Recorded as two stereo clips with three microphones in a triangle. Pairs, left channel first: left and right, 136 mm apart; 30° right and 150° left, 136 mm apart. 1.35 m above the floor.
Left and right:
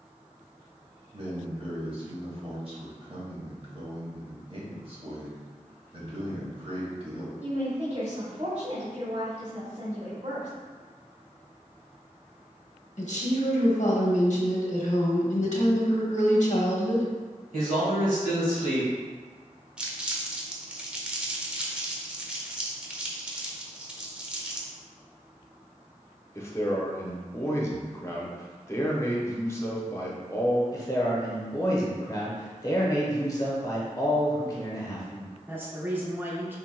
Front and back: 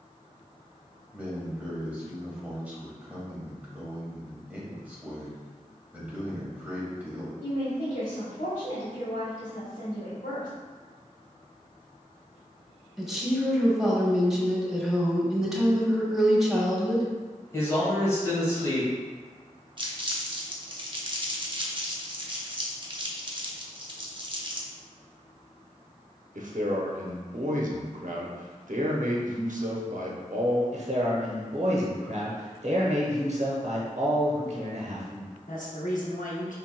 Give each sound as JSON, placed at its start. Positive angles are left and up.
{"t": 1.1, "sound": "a man speaking", "azimuth_deg": -130, "distance_m": 1.3}
{"t": 7.4, "sound": "a woman speaking", "azimuth_deg": -45, "distance_m": 1.8}
{"t": 13.0, "sound": "a woman speaking", "azimuth_deg": 65, "distance_m": 0.9}
{"t": 17.5, "sound": "a man speaking", "azimuth_deg": -100, "distance_m": 1.7}
{"t": 19.8, "sound": "crumpling", "azimuth_deg": -170, "distance_m": 0.6}
{"t": 26.4, "sound": "a man speaking", "azimuth_deg": 155, "distance_m": 0.7}
{"t": 30.7, "sound": "a man speaking", "azimuth_deg": 145, "distance_m": 0.7}
{"t": 35.5, "sound": "a woman speaking", "azimuth_deg": -15, "distance_m": 0.9}